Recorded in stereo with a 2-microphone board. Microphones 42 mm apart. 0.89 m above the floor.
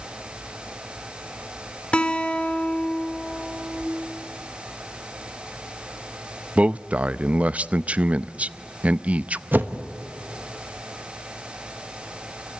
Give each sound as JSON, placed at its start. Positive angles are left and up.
{"t": 1.9, "sound": "a guitar", "side_deg": 30, "distance_m": 2.0}
{"t": 6.6, "sound": "a man speaking", "side_deg": -35, "distance_m": 0.6}
{"t": 9.5, "sound": "a whoosh", "side_deg": -50, "distance_m": 1.1}